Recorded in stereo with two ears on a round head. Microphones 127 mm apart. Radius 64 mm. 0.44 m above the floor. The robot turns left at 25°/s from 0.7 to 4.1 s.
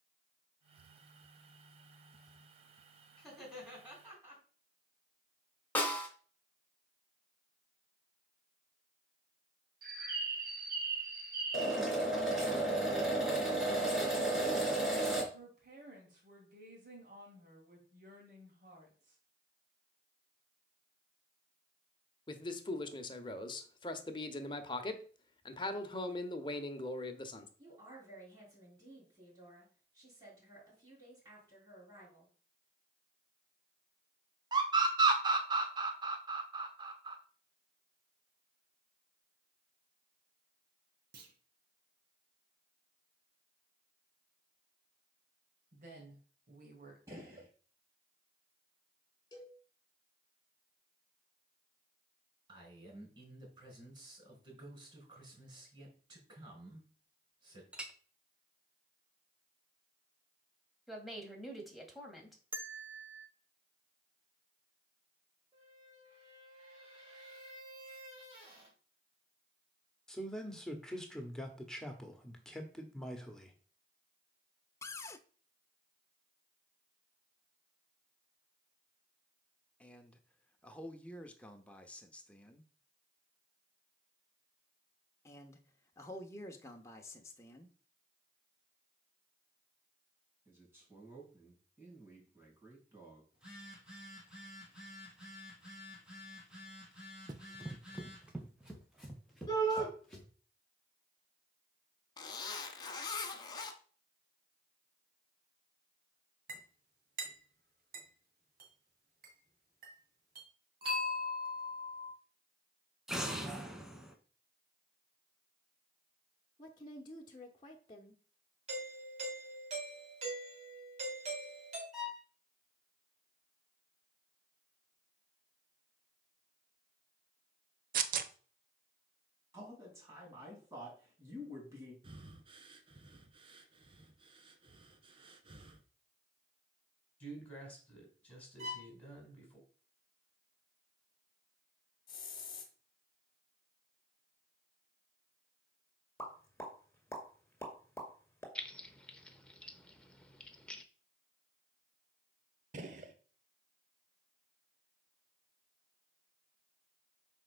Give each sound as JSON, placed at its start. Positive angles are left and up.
{"t": 3.2, "sound": "laughter", "side_deg": 5, "distance_m": 4.5}
{"t": 5.8, "sound": "a snare drum", "side_deg": 10, "distance_m": 1.6}
{"t": 9.8, "sound": "a bird", "side_deg": -65, "distance_m": 2.0}
{"t": 11.5, "sound": "a drill", "side_deg": 0, "distance_m": 3.5}
{"t": 15.3, "sound": "a woman speaking", "side_deg": -60, "distance_m": 3.0}
{"t": 22.3, "sound": "a man speaking", "side_deg": 35, "distance_m": 1.1}
{"t": 27.6, "sound": "a woman speaking", "side_deg": -25, "distance_m": 5.0}
{"t": 34.5, "sound": "a scream", "side_deg": -30, "distance_m": 1.0}
{"t": 41.1, "sound": "a clunk", "side_deg": -75, "distance_m": 2.0}
{"t": 45.7, "sound": "a woman speaking", "side_deg": -55, "distance_m": 2.5}
{"t": 47.1, "sound": "a gunshot", "side_deg": -20, "distance_m": 4.5}
{"t": 49.3, "sound": "a cowbell", "side_deg": 25, "distance_m": 4.0}
{"t": 52.5, "sound": "a man speaking", "side_deg": -30, "distance_m": 4.5}
{"t": 57.7, "sound": "a clink", "side_deg": -10, "distance_m": 1.1}
{"t": 60.9, "sound": "a woman speaking", "side_deg": 0, "distance_m": 2.5}
{"t": 62.5, "sound": "a bell", "side_deg": -15, "distance_m": 0.8}
{"t": 65.5, "sound": "a squeak", "side_deg": -30, "distance_m": 3.5}
{"t": 70.1, "sound": "a man speaking", "side_deg": 5, "distance_m": 1.5}
{"t": 74.8, "sound": "a cupboard door", "side_deg": 20, "distance_m": 0.6}
{"t": 79.8, "sound": "a man speaking", "side_deg": 10, "distance_m": 0.8}
{"t": 85.2, "sound": "a man speaking", "side_deg": 20, "distance_m": 0.9}
{"t": 90.5, "sound": "a man speaking", "side_deg": -15, "distance_m": 4.0}
{"t": 93.3, "sound": "a phone buzzing", "side_deg": -5, "distance_m": 3.0}
{"t": 97.3, "sound": "running footsteps", "side_deg": -30, "distance_m": 0.7}
{"t": 99.5, "sound": "a shout", "side_deg": 30, "distance_m": 3.0}
{"t": 102.2, "sound": "a zipper", "side_deg": 30, "distance_m": 1.1}
{"t": 106.5, "sound": "a clink", "side_deg": -65, "distance_m": 2.0}
{"t": 110.8, "sound": "a bell", "side_deg": -35, "distance_m": 3.0}
{"t": 113.1, "sound": "an explosion", "side_deg": -5, "distance_m": 1.0}
{"t": 116.6, "sound": "a woman speaking", "side_deg": 30, "distance_m": 1.0}
{"t": 118.7, "sound": "a doorbell", "side_deg": -50, "distance_m": 3.5}
{"t": 121.9, "sound": "a violin", "side_deg": -5, "distance_m": 1.8}
{"t": 127.9, "sound": "tearing paper", "side_deg": -65, "distance_m": 0.7}
{"t": 129.5, "sound": "a man speaking", "side_deg": -20, "distance_m": 4.5}
{"t": 132.0, "sound": "breathing", "side_deg": -40, "distance_m": 1.1}
{"t": 137.2, "sound": "a man speaking", "side_deg": 10, "distance_m": 4.5}
{"t": 138.6, "sound": "a violin", "side_deg": -50, "distance_m": 1.9}
{"t": 142.1, "sound": "a hiss", "side_deg": 30, "distance_m": 1.6}
{"t": 146.2, "sound": "a pop", "side_deg": 15, "distance_m": 2.0}
{"t": 148.6, "sound": "keys jangling", "side_deg": 5, "distance_m": 0.9}
{"t": 152.7, "sound": "a gunshot", "side_deg": -55, "distance_m": 1.0}